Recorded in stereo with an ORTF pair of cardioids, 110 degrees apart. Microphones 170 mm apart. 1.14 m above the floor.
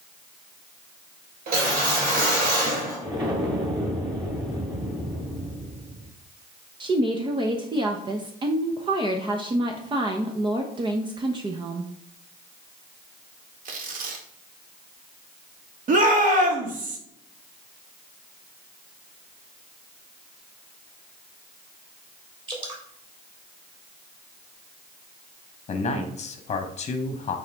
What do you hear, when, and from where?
1.5 s a whoosh: 55° right, 3 m
3.0 s an explosion: 20° right, 2.5 m
6.8 s a woman speaking: 30° right, 0.9 m
13.7 s tearing paper: 55° right, 1.7 m
15.9 s a shout: 50° right, 2 m
22.5 s dripping: 30° right, 2.5 m
25.7 s a man speaking: 40° left, 1.1 m